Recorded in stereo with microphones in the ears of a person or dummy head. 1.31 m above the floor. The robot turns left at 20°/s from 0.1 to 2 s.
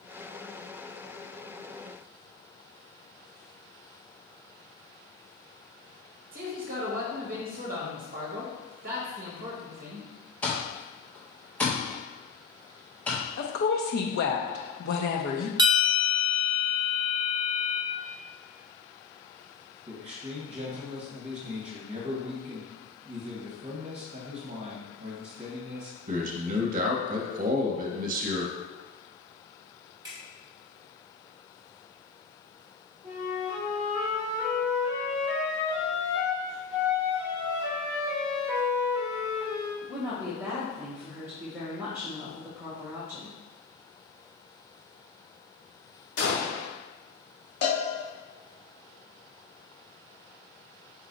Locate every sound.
6.3 s a man speaking: 50° right (ahead or behind), 0.8 m
10.4 s an alarm clock: 5° left (ahead or behind), 0.6 m
13.4 s a woman speaking: 50° left (ahead or behind), 0.8 m
15.6 s a bell: 25° right (ahead or behind), 0.9 m
19.9 s a man speaking: 40° right (ahead or behind), 1.2 m
26.1 s a man speaking: 40° right (ahead or behind), 0.9 m
30.0 s a finger snap: 25° right (ahead or behind), 1.7 m
33.0 s a flute: 15° right (ahead or behind), 1.3 m
39.8 s a woman speaking: 15° right (ahead or behind), 0.7 m
46.2 s a gunshot: 65° left (ahead or behind), 1.8 m
47.6 s a cowbell: 50° left (ahead or behind), 1.5 m